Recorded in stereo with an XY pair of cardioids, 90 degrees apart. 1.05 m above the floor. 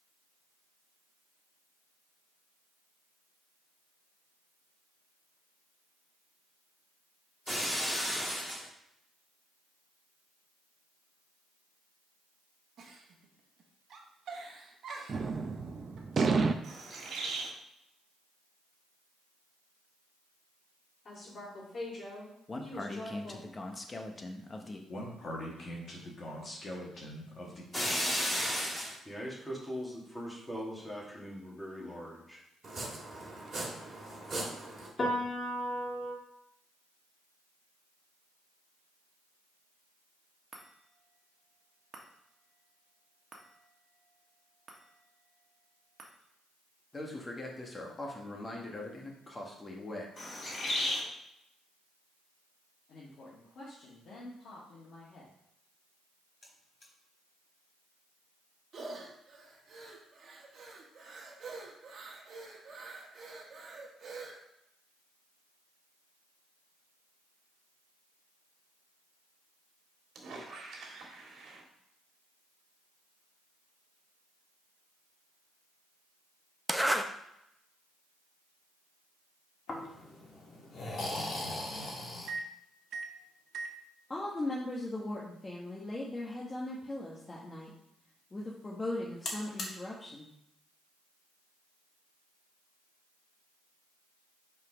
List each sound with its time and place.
7.5 s breaking glass: 5° left, 1.2 m
12.8 s a giggle: 65° right, 1.2 m
15.1 s a gunshot: 40° right, 0.6 m
16.6 s a bird: 65° right, 1.7 m
21.1 s a woman speaking: 45° left, 3 m
22.5 s a man speaking: 30° left, 1.1 m
24.9 s a man speaking: 45° left, 1.8 m
27.7 s breaking glass: 15° left, 1.6 m
29.1 s a man speaking: 10° left, 2.5 m
32.6 s chopping: 40° right, 1.8 m
35.0 s a piano: 35° left, 1.7 m
40.5 s a chime: 45° right, 1.4 m
46.9 s a man speaking: 30° left, 1.8 m
50.2 s a bird: 45° left, 3.5 m
52.9 s a man speaking: 65° left, 1.7 m
56.4 s a buzzer: 40° left, 4 m
58.7 s breathing: 50° right, 1.4 m
70.2 s a squeak: 70° right, 1.6 m
76.7 s a zipper: straight ahead, 0.6 m
79.7 s snoring: 50° left, 1.5 m
82.3 s a microwave: 70° right, 0.7 m
84.1 s a woman speaking: 25° left, 1.2 m
89.2 s a buzzer: 55° left, 1.4 m